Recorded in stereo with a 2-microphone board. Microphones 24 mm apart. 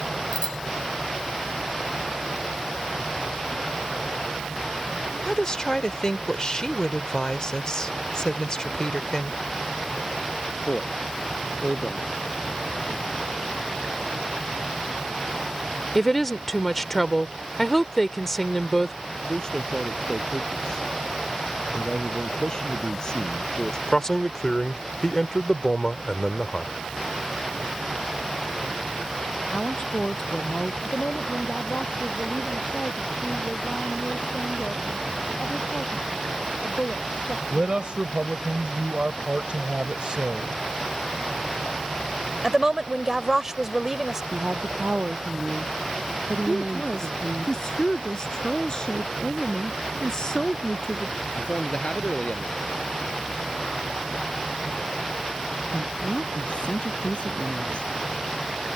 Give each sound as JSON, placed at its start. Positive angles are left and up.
{"t": 0.3, "sound": "a bicycle bell", "side_deg": 60}
{"t": 5.3, "sound": "a woman speaking", "side_deg": 30}
{"t": 10.7, "sound": "a man speaking", "side_deg": 55}
{"t": 15.9, "sound": "a woman speaking", "side_deg": 10}
{"t": 19.1, "sound": "a man speaking", "side_deg": 30}
{"t": 23.9, "sound": "a man speaking", "side_deg": 20}
{"t": 29.5, "sound": "a woman speaking", "side_deg": 35}
{"t": 30.8, "sound": "a woman speaking", "side_deg": 85}
{"t": 37.5, "sound": "a man speaking", "side_deg": -50}
{"t": 42.4, "sound": "a woman speaking", "side_deg": -20}
{"t": 44.3, "sound": "a woman speaking", "side_deg": -60}
{"t": 46.5, "sound": "a woman speaking", "side_deg": 30}
{"t": 51.3, "sound": "a man speaking", "side_deg": 60}
{"t": 55.7, "sound": "a woman speaking", "side_deg": 50}